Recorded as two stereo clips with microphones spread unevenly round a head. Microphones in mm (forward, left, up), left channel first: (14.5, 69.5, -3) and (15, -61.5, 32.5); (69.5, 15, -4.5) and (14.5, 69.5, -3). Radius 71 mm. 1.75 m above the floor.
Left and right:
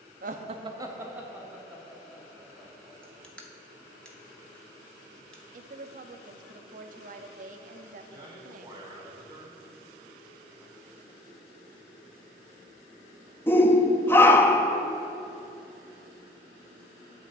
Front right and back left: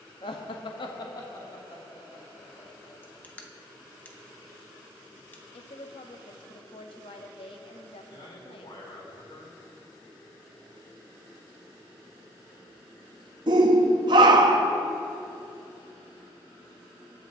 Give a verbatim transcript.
What do the Republicans can afford to write a vague and indefinite claim? Hoo! Ha!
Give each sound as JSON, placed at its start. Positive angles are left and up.
{"t": 0.2, "sound": "laughter", "azimuth_deg": -95, "distance_m": 0.7}
{"t": 3.0, "sound": "crushing", "azimuth_deg": -20, "distance_m": 0.8}
{"t": 5.5, "sound": "a woman speaking", "azimuth_deg": -70, "distance_m": 0.6}
{"t": 8.1, "sound": "a man speaking", "azimuth_deg": -30, "distance_m": 2.0}
{"t": 13.5, "sound": "a shout", "azimuth_deg": 175, "distance_m": 0.5}